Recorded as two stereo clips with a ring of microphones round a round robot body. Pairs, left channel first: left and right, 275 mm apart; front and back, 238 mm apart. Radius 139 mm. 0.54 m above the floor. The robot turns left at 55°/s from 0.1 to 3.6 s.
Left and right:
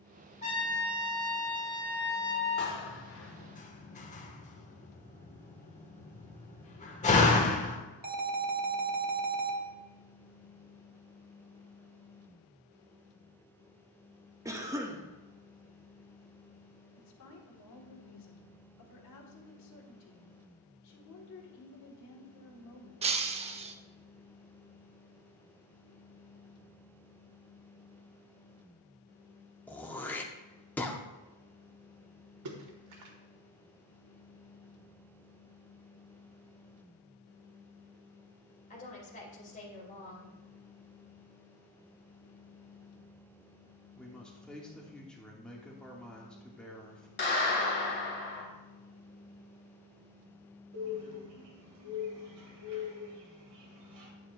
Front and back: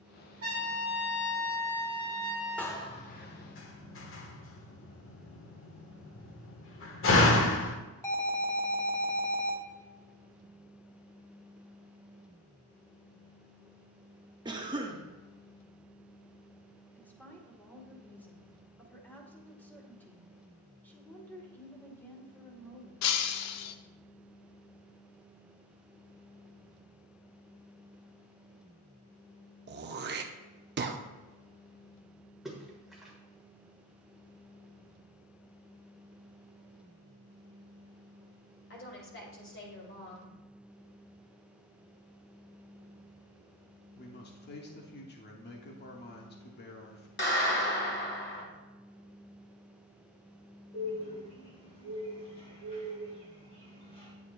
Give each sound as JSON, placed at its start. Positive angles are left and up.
{"t": 0.4, "sound": "a trumpet", "azimuth_deg": 155, "distance_m": 3.5}
{"t": 2.6, "sound": "a door slam", "azimuth_deg": 85, "distance_m": 1.1}
{"t": 8.0, "sound": "an alarm", "azimuth_deg": -70, "distance_m": 1.1}
{"t": 14.4, "sound": "a cough", "azimuth_deg": -150, "distance_m": 1.0}
{"t": 16.9, "sound": "a woman speaking", "azimuth_deg": 80, "distance_m": 2.0}
{"t": 23.0, "sound": "breaking glass", "azimuth_deg": -20, "distance_m": 0.5}
{"t": 29.7, "sound": "throat clearing", "azimuth_deg": 170, "distance_m": 0.7}
{"t": 32.5, "sound": "a splash", "azimuth_deg": -90, "distance_m": 1.3}
{"t": 38.7, "sound": "a woman speaking", "azimuth_deg": 30, "distance_m": 3.0}
{"t": 44.0, "sound": "a man speaking", "azimuth_deg": 5, "distance_m": 1.2}
{"t": 47.2, "sound": "a clap", "azimuth_deg": 40, "distance_m": 3.5}
{"t": 50.7, "sound": "a bird", "azimuth_deg": -70, "distance_m": 1.8}